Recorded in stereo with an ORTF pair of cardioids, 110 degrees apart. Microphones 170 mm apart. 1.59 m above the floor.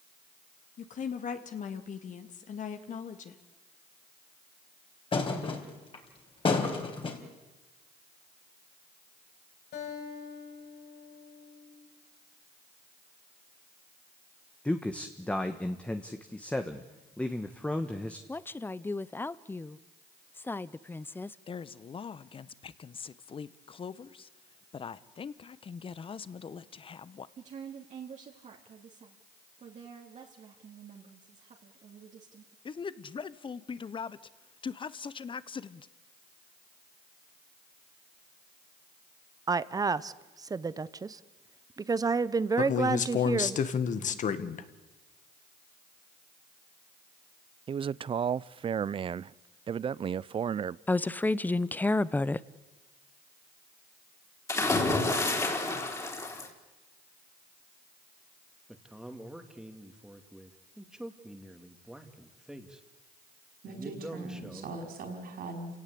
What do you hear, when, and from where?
0.8 s a woman speaking: 50° left, 1.9 m
5.1 s a thud: 30° left, 3.5 m
9.7 s a guitar: 70° left, 7.5 m
14.7 s a man speaking: 5° left, 1.2 m
18.3 s a woman speaking: 10° left, 0.7 m
21.5 s a woman speaking: 30° left, 1.0 m
27.4 s a woman speaking: 45° right, 2.5 m
32.6 s a man speaking: 30° left, 1.0 m
39.5 s a woman speaking: 20° right, 0.9 m
42.6 s a man speaking: 45° left, 1.9 m
47.7 s a man speaking: 35° right, 0.5 m
50.9 s a woman speaking: 10° left, 0.7 m
54.5 s a splash: 15° left, 4 m
58.7 s a man speaking: 5° right, 2.5 m
63.6 s a woman speaking: 60° right, 5.5 m